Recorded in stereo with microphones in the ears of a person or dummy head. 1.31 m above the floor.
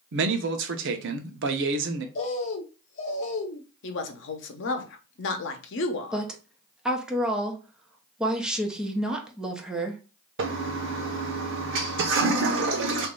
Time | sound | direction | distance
0.1 | a man speaking | 65° right (ahead or behind) | 0.8 m
2.1 | a bird | 40° left (ahead or behind) | 1.0 m
3.8 | a woman speaking | 60° left (ahead or behind) | 0.8 m
6.1 | a woman speaking | centre (ahead or behind) | 0.8 m
10.4 | a toilet flushing | 60° right (ahead or behind) | 0.9 m